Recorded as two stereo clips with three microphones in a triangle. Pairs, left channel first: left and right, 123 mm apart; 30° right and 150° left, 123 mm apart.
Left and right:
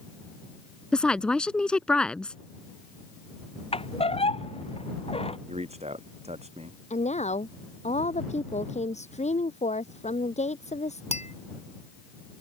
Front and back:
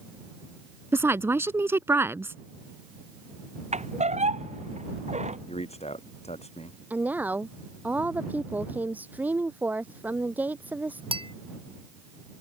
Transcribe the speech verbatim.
Besides, why shouldn't he take bribes? He reached out, touched me. And now, all the people came streaming forth from the gates of this...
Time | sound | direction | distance
0.9 | a woman speaking | 155° left | ?
3.7 | a squeak | 125° left | ?
5.5 | a man speaking | 60° right | ?
6.9 | a woman speaking | 75° left | ?
11.1 | a clink | 110° left | ?